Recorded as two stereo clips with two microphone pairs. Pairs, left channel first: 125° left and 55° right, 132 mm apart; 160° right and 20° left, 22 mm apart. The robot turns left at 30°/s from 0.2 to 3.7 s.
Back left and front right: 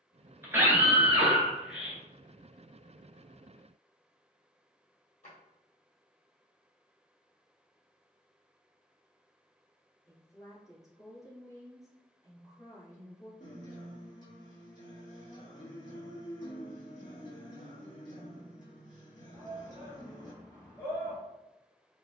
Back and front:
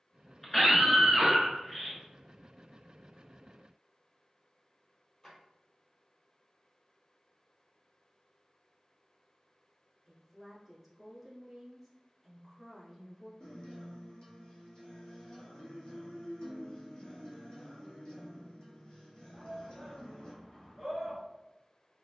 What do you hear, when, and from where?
0.4 s a scream: 85° right, 1.1 m; by 2.0 s 135° right, 1.1 m
5.2 s a drawer: 130° left, 1.9 m
10.1 s a woman speaking: 100° left, 1.1 m
13.4 s a guitar: 150° left, 1.1 m
19.3 s a shout: 160° left, 1.1 m